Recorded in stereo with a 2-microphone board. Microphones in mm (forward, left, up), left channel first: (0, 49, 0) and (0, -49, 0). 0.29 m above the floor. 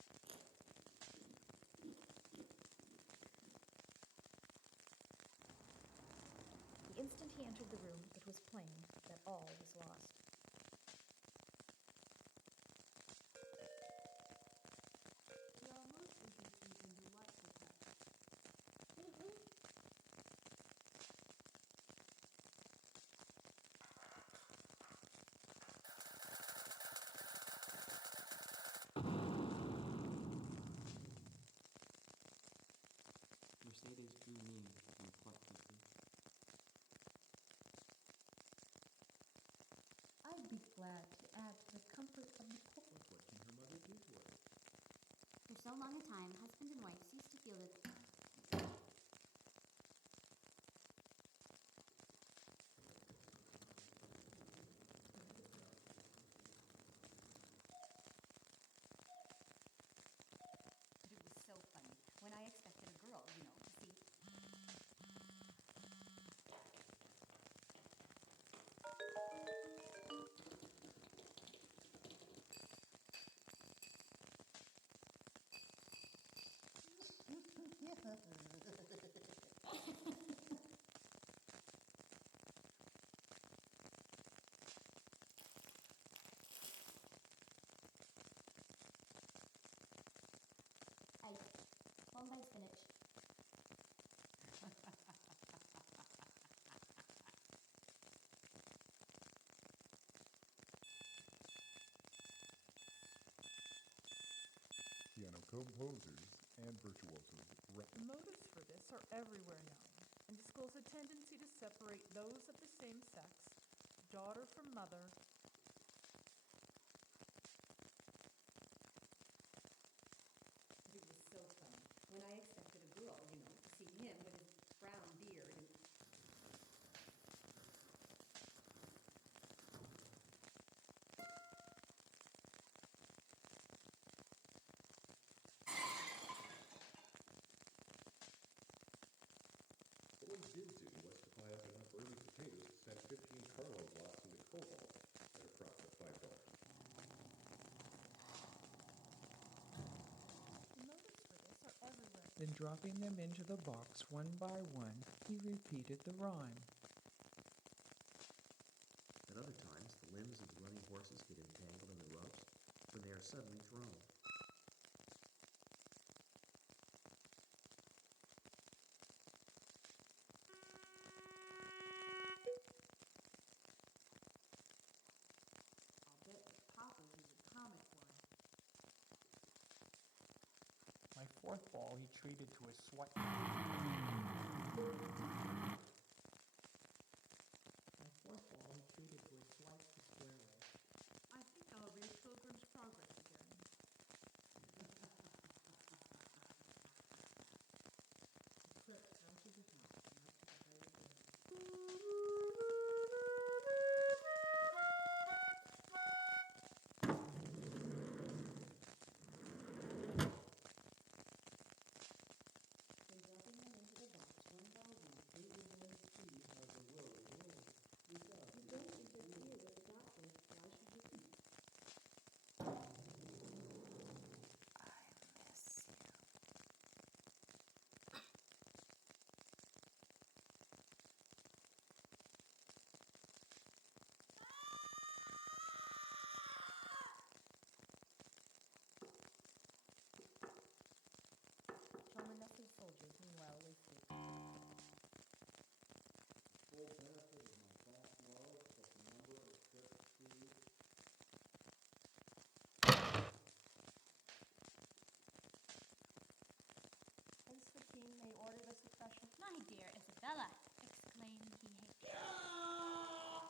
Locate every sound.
0.2 s chewing: 75° right (ahead or behind), 3 m
5.4 s a bird: 15° right (ahead or behind), 7 m
6.9 s a woman speaking: 10° left (ahead or behind), 1.3 m
13.3 s a ringtone: 20° right (ahead or behind), 1.3 m
15.6 s a woman speaking: 5° right (ahead or behind), 3 m
19.0 s a child speaking: 10° right (ahead or behind), 0.7 m
23.8 s keys jangling: 40° right (ahead or behind), 8.5 m
25.8 s a camera shutter: 45° right (ahead or behind), 1.3 m
29.0 s an explosion: 70° left (ahead or behind), 0.8 m
33.6 s a man speaking: 60° left (ahead or behind), 2 m
40.2 s a woman speaking: 40° right (ahead or behind), 1.9 m
42.9 s a man speaking: 70° right (ahead or behind), 3.5 m
45.5 s a woman speaking: 35° right (ahead or behind), 2.5 m
47.8 s a door slam: 5° right (ahead or behind), 3 m
52.8 s typing on a keyboard: 55° left (ahead or behind), 2.5 m
57.7 s a doorbell: 60° right (ahead or behind), 4.5 m
61.0 s a woman speaking: 10° left (ahead or behind), 2.5 m
64.1 s a phone buzzing: 65° right (ahead or behind), 1.6 m
66.5 s running footsteps: 90° right, 9 m; by 68.7 s 85° right, 7.5 m
68.8 s a ringtone: 5° right (ahead or behind), 1.2 m
70.4 s typing on a keyboard: 60° left (ahead or behind), 3.5 m
72.5 s a dropped coin: 35° right (ahead or behind), 8 m
76.8 s laughter: 30° right (ahead or behind), 2 m
79.6 s a giggle: 60° left (ahead or behind), 3 m
85.3 s a crack: 55° right (ahead or behind), 6.5 m
91.2 s a woman speaking: 40° left (ahead or behind), 2.5 m
94.4 s laughter: 10° right (ahead or behind), 2.5 m
100.8 s an alarm clock: 70° right (ahead or behind), 4 m
105.2 s a man speaking: 25° left (ahead or behind), 0.9 m
107.9 s a woman speaking: 25° right (ahead or behind), 1.1 m
120.9 s a woman speaking: 20° right (ahead or behind), 7.5 m
126.0 s crumpling: 45° right (ahead or behind), 4 m
131.2 s a guitar: 30° right (ahead or behind), 4.5 m
135.7 s breaking glass: 10° right (ahead or behind), 10 m
140.2 s a man speaking: 30° left (ahead or behind), 6 m
146.7 s a sliding door: 40° left (ahead or behind), 2.5 m
150.8 s a woman speaking: 45° right (ahead or behind), 1.3 m
152.4 s a woman speaking: 10° left (ahead or behind), 0.9 m
159.3 s a man speaking: 40° right (ahead or behind), 2.5 m
164.2 s a violin: 45° right (ahead or behind), 9 m
170.5 s a violin: 25° right (ahead or behind), 2.5 m
172.5 s a cowbell: 25° right (ahead or behind), 0.6 m
176.1 s a woman speaking: 45° left (ahead or behind), 3.5 m
181.2 s a man speaking: 45° right (ahead or behind), 1.2 m
183.2 s a drill: 20° right (ahead or behind), 1.7 m
184.8 s a cowbell: 45° right (ahead or behind), 8 m
188.0 s a man speaking: 50° left (ahead or behind), 3 m
191.3 s a woman speaking: 10° left (ahead or behind), 3.5 m
194.5 s laughter: 65° right (ahead or behind), 5 m
198.7 s a woman speaking: 70° left (ahead or behind), 4.5 m
201.5 s a flute: 45° right (ahead or behind), 1.2 m
207.0 s a sliding door: centre (ahead or behind), 1.7 m
213.1 s a woman speaking: 50° right (ahead or behind), 7.5 m
215.3 s a man speaking: 60° right (ahead or behind), 8.5 m
218.5 s a woman speaking: 65° left (ahead or behind), 3.5 m
221.1 s a whoosh: 50° right (ahead or behind), 4 m
222.6 s a sliding door: 35° right (ahead or behind), 5 m
224.8 s whispering: 30° right (ahead or behind), 1.7 m
228.1 s a cough: 5° right (ahead or behind), 1.1 m
234.4 s a shout: 75° right (ahead or behind), 3.5 m
239.0 s knocking: centre (ahead or behind), 2.5 m
242.1 s a woman speaking: 15° left (ahead or behind), 1.5 m
244.1 s a piano: 70° left (ahead or behind), 0.5 m
246.5 s a man speaking: 80° right, 7.5 m
252.8 s a door slam: centre (ahead or behind), 0.6 m
257.5 s a woman speaking: 25° left (ahead or behind), 2 m
259.4 s a woman speaking: 15° left (ahead or behind), 1.9 m
262.0 s a scream: 70° right (ahead or behind), 9 m